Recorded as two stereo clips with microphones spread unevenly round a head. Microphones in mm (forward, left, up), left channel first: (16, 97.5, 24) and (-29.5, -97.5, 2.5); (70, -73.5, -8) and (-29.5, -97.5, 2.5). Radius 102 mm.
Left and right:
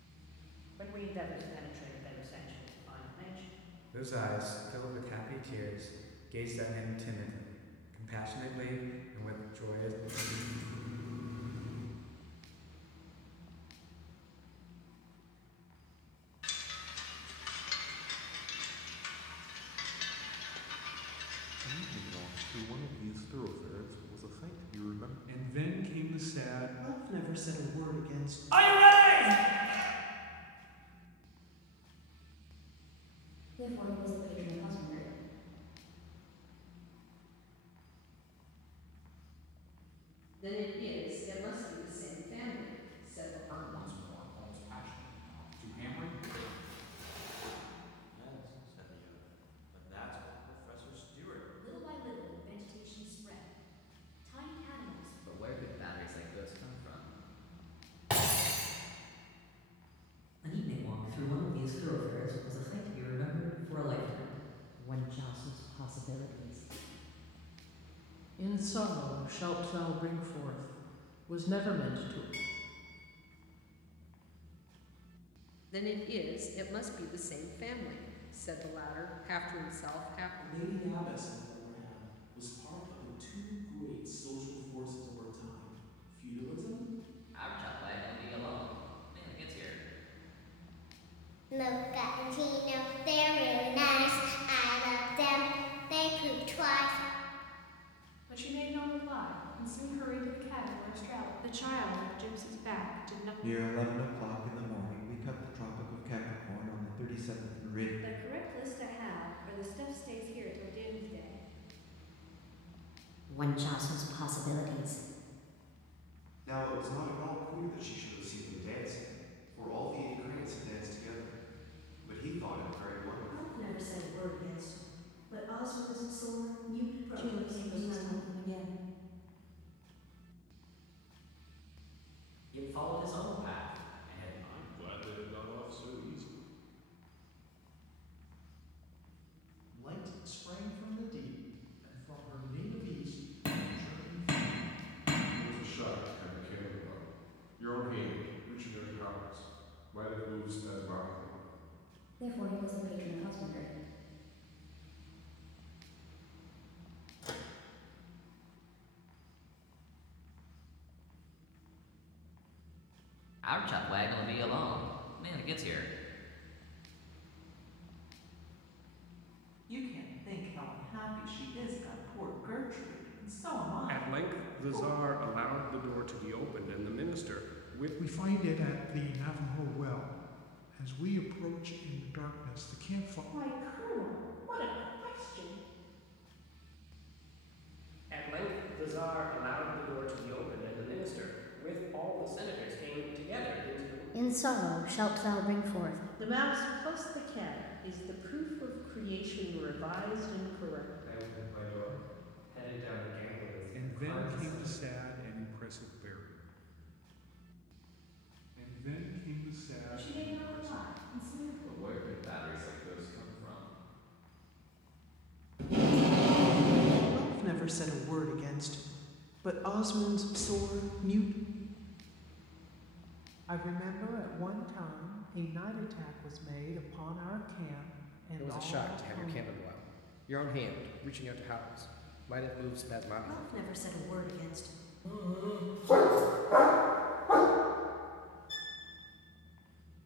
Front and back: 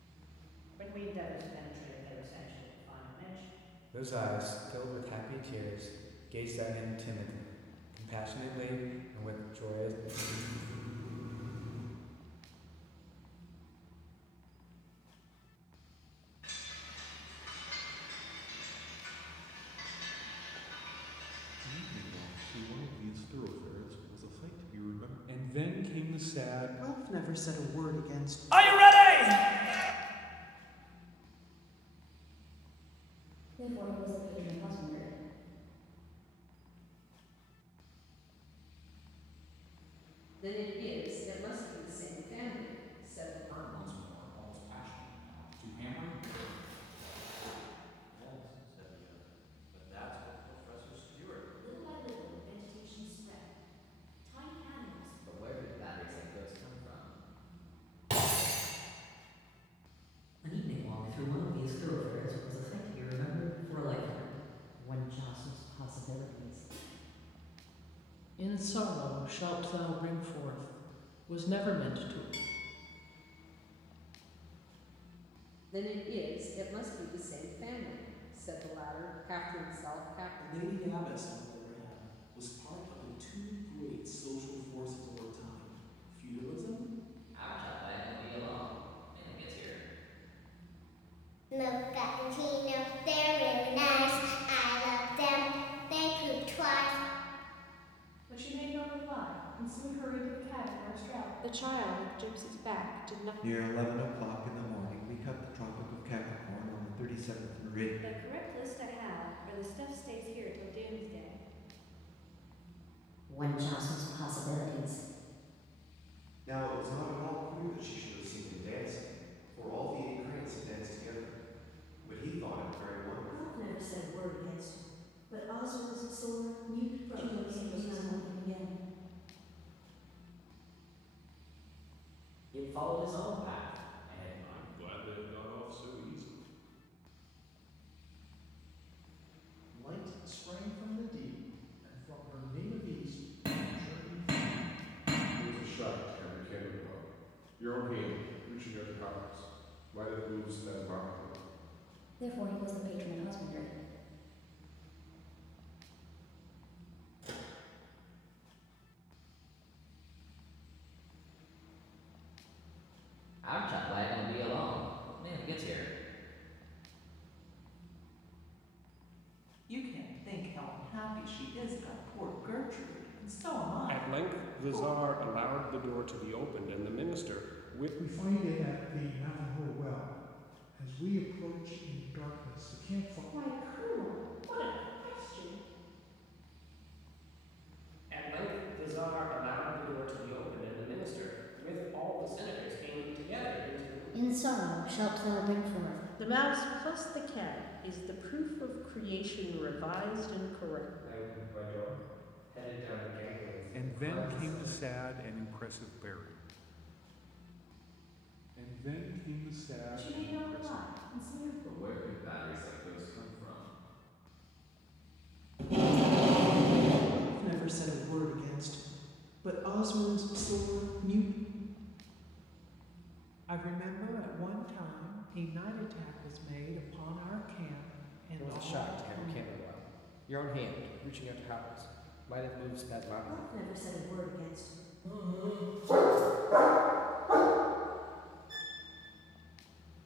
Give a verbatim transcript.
When we endeavoured to penetrate, they were essentially to find an edge. Those eyes, filled with happy tears, gazed at him timidly, compassionately, and with joyous. Through one of these thoroughfares was a sight to be remembered. And then came the sad. Ralph never said a word against. Are you ready? Therefore, he was the patron of husbandry. Then it is, it must be the same family, said the Colonel. Once more, Paul's passion. To hammering? Yes, said the other. But that's what Professor Stewart. Little by little, vegetation spread. Tiny animals. But where did batteries like those come from? An evening walk through one of these thoroughfares was a sight to be remembered for a lifetime. One jostles possibilities. In sorrow shalt thou bring forth, was never meant to. Then it is, it must be the same family, said the latter, half to himself, half to Lady Abbess, on the other hand, was part of the two great social forces of our time, feudalism. Our child life will be alone. Man gets here. Mocha and Tino, they're really nice. I love them. They poop twice. But she made no reply, and soon hurried to the cabin where Estrella. The child at James's back did not. Near eleven o'clock in the morning, we cut the Tropic of Capricorn on the thirty-seventh meridian. The correct list I have, or the stuff stays here till doomsday. One jostles possibilities. Now, it was not at all queer that she should have seen him dancing, for all the eight cranes had danced together. But he thought it very wonderful. Ralph never said a word against him, but Oswald was sore, mute, broken, and was not looking again. He had followed his own path, and I'm glad they had got off so easily. Light sprang from the deep, and from her native east, there was a shot and a cannon ball. Your own hand, reaching out to House, might have moved that bark. Therefore, he was the patron of husbandry. Our chuck wagon will be alone. Man, it gets here. You can't think how unhappy she is about poor Gertrude, and so am I. At length, the Tsar allowed the door to be opened, and the minister, with... We find it at the Navajo well. As we approach in the darkness, the campfire... My Colonel, what a question! At length, the Tsar allowed the door to be opened, and the minister, with all the senators, came together into... In sorrow shalt thou bring forth. The mouse plus the cat is the proof of creation revised and corrected. I opened my door, headed down the gangway. And then came the sad and impressive burial. And then came the sad... She made no reply. But where could batteries like those come from? Ralph never said a word against him, but Osmond's sore, mute. I remember at one time a night attack was made upon our camp, and it was all a shock to have your camp go out. Your own hand, reaching out to Howard's, might have moved that mountain. Ralph never said a word against him. Mm-hmm.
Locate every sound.
0.8 s a man speaking: 175° right, 0.9 m; by 3.5 s 160° left, 3 m
3.9 s a man speaking: 135° right, 1.0 m
10.0 s a splash: 155° left, 1.7 m
16.4 s a chime: 85° left, 0.6 m
21.6 s a man speaking: straight behind, 0.6 m
25.3 s a man speaking: 120° right, 0.8 m
26.8 s a woman speaking: 45° right, 1.0 m
28.5 s a shout: 80° right, 1.0 m
33.6 s a woman speaking: 120° left, 1.8 m
40.4 s a woman speaking: 15° left, 2 m
43.5 s a man speaking: 175° left, 1.9 m
46.2 s crumpling: 175° left, 2.0 m
48.1 s a man speaking: 40° left, 1.5 m
51.6 s a woman speaking: 155° left, 3 m
55.3 s a man speaking: 110° left, 0.7 m
58.1 s breaking glass: 170° left, 2 m
60.4 s a man speaking: 40° left, 2.5 m
64.8 s a woman speaking: 20° left, 0.5 m
66.7 s a snare drum: 145° left, 1.7 m
68.4 s a woman speaking: 5° right, 0.7 m
72.3 s a bell: 5° left, 0.9 m
75.7 s a woman speaking: 120° left, 0.7 m
80.4 s a woman speaking: 10° left, 2.5 m
87.3 s a man speaking: 170° left, 2.5 m
91.5 s singing: 20° left, 0.7 m
98.3 s a woman speaking: 95° left, 1.3 m
101.4 s a woman speaking: 120° right, 0.8 m
103.4 s a man speaking: 10° left, 0.8 m
108.0 s a woman speaking: 160° right, 1.0 m
113.3 s a woman speaking: 90° left, 1.3 m
116.5 s a man speaking: 60° left, 2.5 m
123.3 s a woman speaking: 55° left, 2 m
127.2 s a woman speaking: 150° left, 1.5 m
132.5 s a man speaking: 110° left, 2.5 m
134.4 s a man speaking: 165° right, 1.1 m
139.7 s a man speaking: 85° left, 2 m
143.4 s hammering: 140° left, 1.4 m
145.4 s a man speaking: 55° left, 2.5 m
152.2 s a woman speaking: 5° right, 1.4 m
157.2 s a microwave: 145° left, 0.5 m
163.4 s a man speaking: 80° left, 0.8 m
169.7 s a woman speaking: straight ahead, 2 m
173.9 s a man speaking: 135° right, 0.7 m
178.0 s a man speaking: 90° left, 0.6 m
183.3 s a woman speaking: straight behind, 1.1 m
188.1 s a man speaking: straight behind, 2 m
194.1 s a woman speaking: 150° left, 0.6 m
196.2 s a woman speaking: 30° right, 1.0 m
201.1 s a man speaking: 50° left, 2.5 m
203.7 s a man speaking: 60° right, 0.6 m
208.6 s a man speaking: 120° right, 0.7 m
209.9 s a woman speaking: 40° right, 2 m
211.6 s a man speaking: 45° right, 2 m
215.6 s tape being pulled: 150° right, 1.2 m
217.1 s a woman speaking: 165° left, 0.8 m
220.3 s a pop: 165° left, 2.5 m
223.5 s a woman speaking: straight behind, 0.6 m
228.4 s a man speaking: 30° left, 0.6 m
233.3 s a woman speaking: 90° left, 0.9 m
235.1 s a dog barking: 145° left, 0.9 m
238.5 s a violin: 135° left, 0.9 m